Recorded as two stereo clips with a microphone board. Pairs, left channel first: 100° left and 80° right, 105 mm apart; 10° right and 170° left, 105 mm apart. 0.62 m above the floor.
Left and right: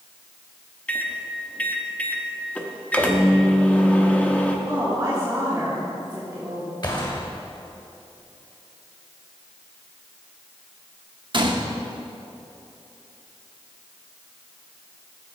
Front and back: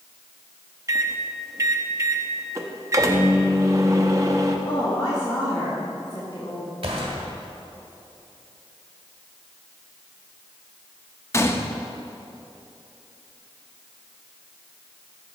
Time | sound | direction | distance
0.9 | a microwave | 160° left | 0.7 m
4.7 | a woman speaking | 45° right | 1.4 m
6.8 | a gunshot | 145° left | 1.5 m
11.3 | a gunshot | 70° right | 0.6 m